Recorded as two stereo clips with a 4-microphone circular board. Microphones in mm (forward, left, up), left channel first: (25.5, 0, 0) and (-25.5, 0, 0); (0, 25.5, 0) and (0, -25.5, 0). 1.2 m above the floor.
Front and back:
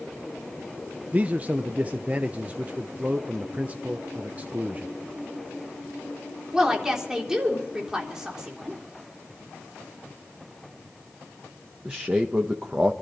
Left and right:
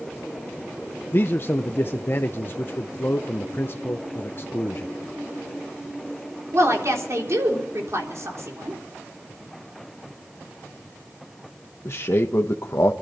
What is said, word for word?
These are some of the disadvantages which would flow from the principle of exclusion. Well, I guess they do, replied the saucy one. The shape of the cross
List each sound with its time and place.
1.1 s a man speaking: 125° left, 0.7 m
6.5 s a woman speaking: 100° right, 3.5 m
11.8 s a man speaking: 120° left, 1.1 m